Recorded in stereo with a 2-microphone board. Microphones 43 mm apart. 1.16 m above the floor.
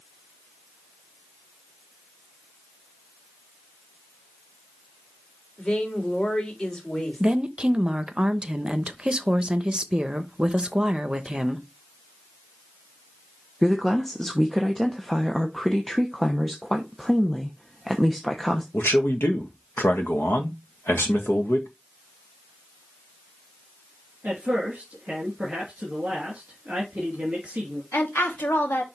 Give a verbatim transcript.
Vainglory is waste. Then King Mark armed him and took his horse and his spear, with a squire with him. Through the glasses we could identify our pretty tree climbers quite plainly, at least by costume. What shall we do? Try to go on? Asked Smith Oldwick. At first, and perhaps to the last, I pitied him exceedingly. And after all that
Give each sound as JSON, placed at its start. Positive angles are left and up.
{"t": 5.6, "sound": "a woman speaking", "side_deg": 15, "distance_m": 4.0}
{"t": 7.2, "sound": "a woman speaking", "side_deg": -20, "distance_m": 0.9}
{"t": 13.6, "sound": "a woman speaking", "side_deg": 5, "distance_m": 0.9}
{"t": 18.7, "sound": "a man speaking", "side_deg": 60, "distance_m": 1.6}
{"t": 24.2, "sound": "a man speaking", "side_deg": -35, "distance_m": 2.5}
{"t": 27.9, "sound": "a woman speaking", "side_deg": 55, "distance_m": 2.0}